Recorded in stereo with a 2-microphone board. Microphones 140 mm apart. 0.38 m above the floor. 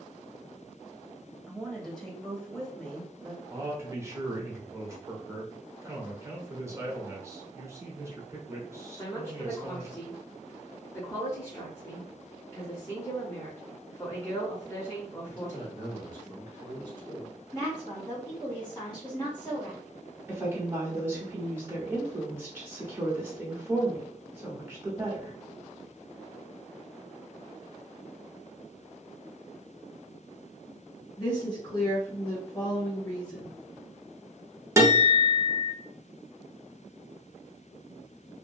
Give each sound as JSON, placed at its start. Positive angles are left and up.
{"t": 1.5, "sound": "a woman speaking", "side_deg": 5, "distance_m": 1.3}
{"t": 3.5, "sound": "a man speaking", "side_deg": -20, "distance_m": 0.9}
{"t": 9.0, "sound": "a woman speaking", "side_deg": 20, "distance_m": 0.8}
{"t": 15.3, "sound": "a man speaking", "side_deg": -15, "distance_m": 1.5}
{"t": 17.5, "sound": "a woman speaking", "side_deg": 35, "distance_m": 1.5}
{"t": 20.3, "sound": "a woman speaking", "side_deg": -15, "distance_m": 0.9}
{"t": 31.2, "sound": "a woman speaking", "side_deg": 35, "distance_m": 1.4}
{"t": 34.8, "sound": "a guitar", "side_deg": -20, "distance_m": 0.7}